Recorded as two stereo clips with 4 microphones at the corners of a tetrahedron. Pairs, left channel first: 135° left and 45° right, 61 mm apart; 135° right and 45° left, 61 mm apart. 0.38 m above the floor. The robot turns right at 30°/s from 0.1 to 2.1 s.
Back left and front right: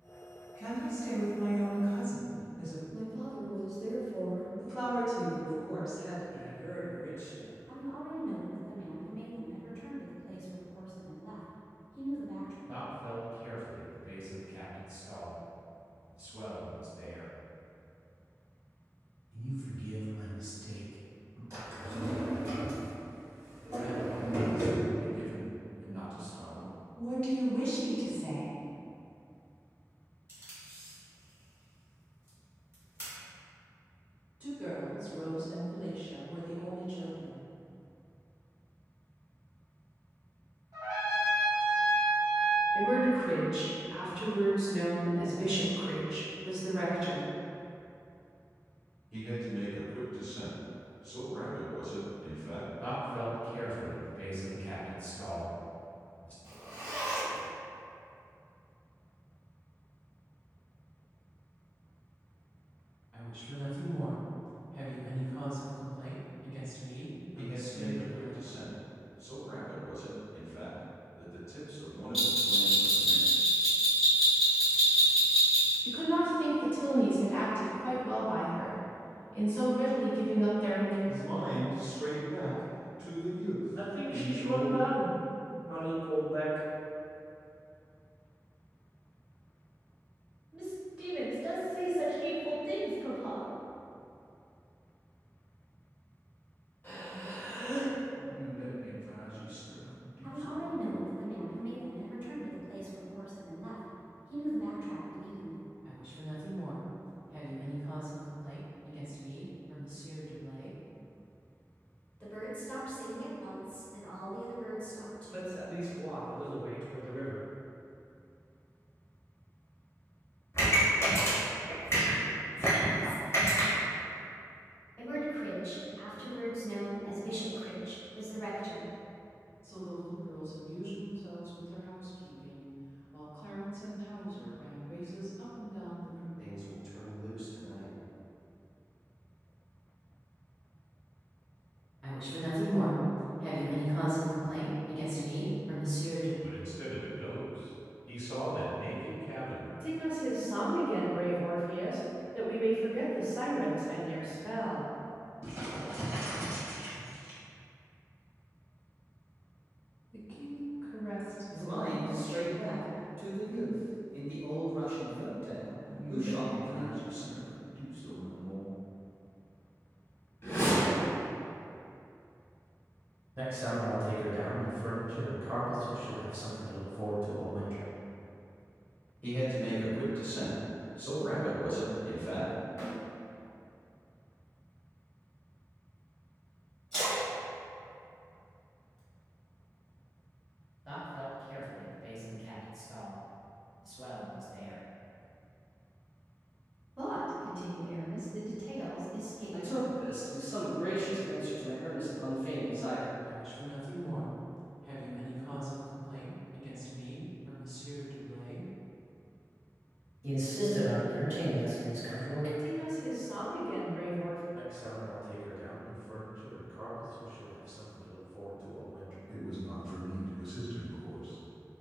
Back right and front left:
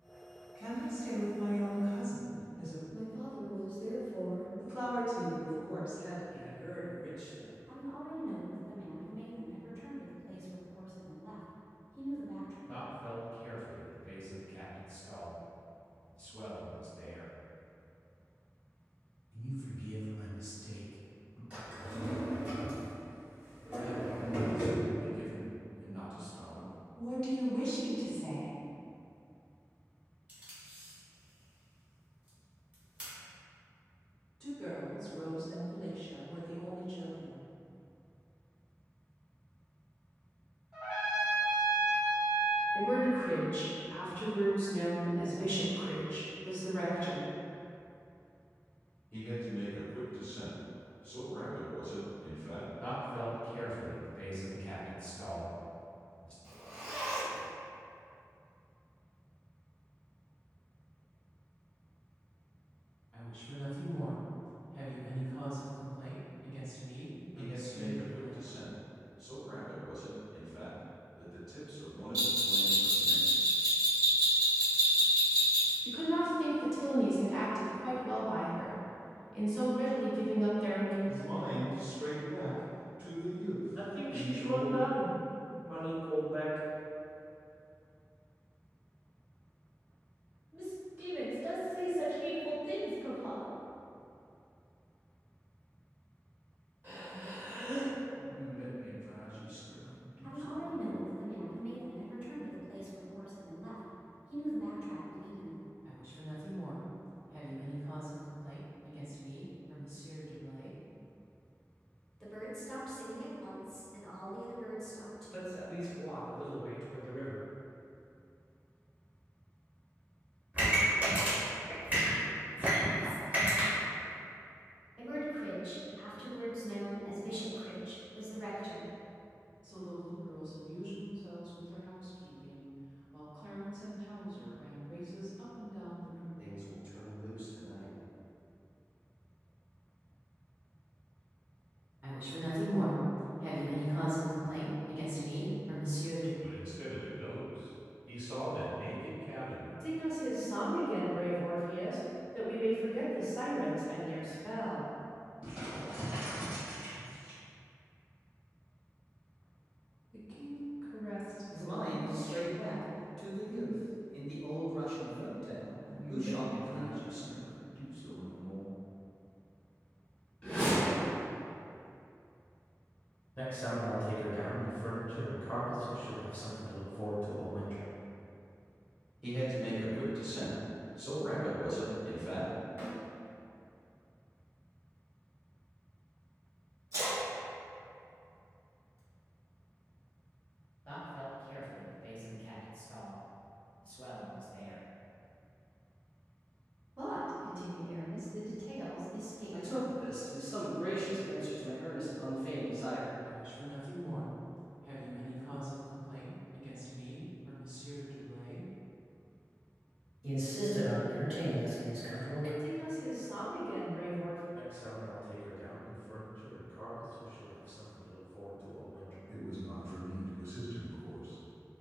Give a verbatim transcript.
Can we stay with my own cousin? Is it My father was there for... Flower to you, of course, Hetty. And a very rich one. Having already noted that the man with Maitland had returned to the place where the horse had been left, he knew the backtrack. Knock felt carefully at the base of the captain's skull. The swelling was there. Can you forgive my mistake? Forgiven and not to stone. What do you wish me to say? Two girls, Rose and Felicia, were the only children. Edward Cridge, afterwards known as Bishop Cridge, was the rector. He had to make a quick descent. So rapid was it, in fact. Knock felt carefully at the base of the captain's skull. I wish for nothing more. Have you any cause of complaint against me? He had to make a quick descent. So rapid was it, in fact, that the tips of one of his flames was missed. You could not think the Tilneys had acted quite well by her, in so readily giving up their mind straight back to the youth. I think she's run down, Honey Colbeck. Miss Stevens does say such hateful things, Papa. Let me advise you, sir. Having already known that the man with Maitland had returned to the place where the horse had been left, he knew the backtrack to lead him. I wish for nothing more. Have you any cause of complaint against me or Monsieur Dubray? The birds stopped singing at once, and all the other birds stopped. Let's at least walk a little way toward the river. Edward Cridge, afterwards known as Bishop Cridge, was the rector. So the little girls amused themselves with their housekeeping, while Clarence and Towser ran races up and down the river. Things will turn loose tonight. I wish for nothing more. Have you any cause of complaint against me or Monsieur de... But instead of the nose, he saw that naked cabin. Sing us his song again, brave Orpheus, that we may forget the sirens and their spell. The king caressed his mind straight back to the youth. In the old Russian folktale, you shall be conscious, do so no more. Next summer I'll take her down, and furniture and carpets, so she'll have something to look forward to all winter. He had to make a quick descent. So rapid was it, in fact. Doc felt carefully at the base of the captain's skull. The swelling was there. But, continued Aramis, the details escaped. I took this as some gracious answer to my earnest and unfeigned desire. I wish for nothing more. Have you any cause of complaint against me or Monsieur Dubray? He insisted on entertaining us in his comfortable. Sing us his song again, brave Orpheus. Next summer I'll take her down in furniture and carpets, so she'll have something to look forward to all winter. It was not for me to assist her, of course.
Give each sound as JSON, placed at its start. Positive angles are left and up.
{"t": 0.6, "sound": "a woman speaking", "azimuth_deg": 85, "distance_m": 1.4}
{"t": 2.9, "sound": "a woman speaking", "azimuth_deg": -140, "distance_m": 0.8}
{"t": 4.6, "sound": "a woman speaking", "azimuth_deg": 30, "distance_m": 0.8}
{"t": 6.3, "sound": "a man speaking", "azimuth_deg": 135, "distance_m": 1.1}
{"t": 7.7, "sound": "a woman speaking", "azimuth_deg": 50, "distance_m": 1.5}
{"t": 12.7, "sound": "a man speaking", "azimuth_deg": -70, "distance_m": 1.5}
{"t": 19.3, "sound": "a man speaking", "azimuth_deg": 55, "distance_m": 1.8}
{"t": 21.5, "sound": "a drawer", "azimuth_deg": -15, "distance_m": 1.4}
{"t": 23.7, "sound": "a man speaking", "azimuth_deg": -20, "distance_m": 1.0}
{"t": 27.0, "sound": "a woman speaking", "azimuth_deg": 170, "distance_m": 1.0}
{"t": 30.3, "sound": "tape being pulled", "azimuth_deg": -10, "distance_m": 1.1}
{"t": 34.4, "sound": "a woman speaking", "azimuth_deg": -70, "distance_m": 0.9}
{"t": 40.7, "sound": "a trumpet", "azimuth_deg": -30, "distance_m": 1.1}
{"t": 42.7, "sound": "a woman speaking", "azimuth_deg": -105, "distance_m": 1.2}
{"t": 49.1, "sound": "a man speaking", "azimuth_deg": -125, "distance_m": 1.5}
{"t": 52.8, "sound": "a man speaking", "azimuth_deg": 170, "distance_m": 0.9}
{"t": 56.4, "sound": "a zipper", "azimuth_deg": -20, "distance_m": 1.4}
{"t": 63.1, "sound": "a woman speaking", "azimuth_deg": 180, "distance_m": 1.3}
{"t": 67.3, "sound": "a man speaking", "azimuth_deg": 130, "distance_m": 1.6}
{"t": 72.1, "sound": "a bell", "azimuth_deg": 45, "distance_m": 1.1}
{"t": 75.8, "sound": "a woman speaking", "azimuth_deg": 125, "distance_m": 1.0}
{"t": 81.1, "sound": "a man speaking", "azimuth_deg": 10, "distance_m": 0.9}
{"t": 83.8, "sound": "a woman speaking", "azimuth_deg": 105, "distance_m": 1.4}
{"t": 90.5, "sound": "a woman speaking", "azimuth_deg": 10, "distance_m": 1.3}
{"t": 96.8, "sound": "breathing", "azimuth_deg": 90, "distance_m": 0.7}
{"t": 98.2, "sound": "a man speaking", "azimuth_deg": 5, "distance_m": 1.5}
{"t": 100.2, "sound": "a woman speaking", "azimuth_deg": -5, "distance_m": 1.3}
{"t": 105.8, "sound": "a woman speaking", "azimuth_deg": 20, "distance_m": 1.3}
{"t": 112.2, "sound": "a woman speaking", "azimuth_deg": 155, "distance_m": 0.8}
{"t": 115.3, "sound": "a man speaking", "azimuth_deg": -50, "distance_m": 1.2}
{"t": 120.5, "sound": "a pop", "azimuth_deg": 105, "distance_m": 0.7}
{"t": 125.0, "sound": "a woman speaking", "azimuth_deg": 100, "distance_m": 1.7}
{"t": 129.6, "sound": "a woman speaking", "azimuth_deg": 105, "distance_m": 1.8}
{"t": 136.4, "sound": "a man speaking", "azimuth_deg": 30, "distance_m": 0.9}
{"t": 142.0, "sound": "a woman speaking", "azimuth_deg": 50, "distance_m": 0.9}
{"t": 146.4, "sound": "a man speaking", "azimuth_deg": 105, "distance_m": 1.7}
{"t": 149.8, "sound": "a woman speaking", "azimuth_deg": -60, "distance_m": 1.2}
{"t": 155.4, "sound": "crumpling", "azimuth_deg": -10, "distance_m": 1.4}
{"t": 160.1, "sound": "a woman speaking", "azimuth_deg": 135, "distance_m": 1.0}
{"t": 161.5, "sound": "a man speaking", "azimuth_deg": -55, "distance_m": 1.1}
{"t": 165.8, "sound": "a man speaking", "azimuth_deg": -30, "distance_m": 1.5}
{"t": 170.4, "sound": "a whoosh", "azimuth_deg": 155, "distance_m": 0.8}
{"t": 173.4, "sound": "a man speaking", "azimuth_deg": -75, "distance_m": 1.1}
{"t": 179.2, "sound": "a man speaking", "azimuth_deg": 120, "distance_m": 0.8}
{"t": 182.8, "sound": "a snare drum", "azimuth_deg": 90, "distance_m": 1.4}
{"t": 186.9, "sound": "a splash", "azimuth_deg": 55, "distance_m": 1.2}
{"t": 190.8, "sound": "a man speaking", "azimuth_deg": -125, "distance_m": 1.0}
{"t": 197.0, "sound": "a woman speaking", "azimuth_deg": 10, "distance_m": 1.2}
{"t": 199.5, "sound": "a man speaking", "azimuth_deg": 160, "distance_m": 1.2}
{"t": 203.2, "sound": "a woman speaking", "azimuth_deg": 30, "distance_m": 0.8}
{"t": 210.2, "sound": "a man speaking", "azimuth_deg": -30, "distance_m": 1.6}
{"t": 212.6, "sound": "a woman speaking", "azimuth_deg": 45, "distance_m": 0.9}
{"t": 214.5, "sound": "a man speaking", "azimuth_deg": -100, "distance_m": 1.0}
{"t": 219.3, "sound": "a man speaking", "azimuth_deg": 35, "distance_m": 1.1}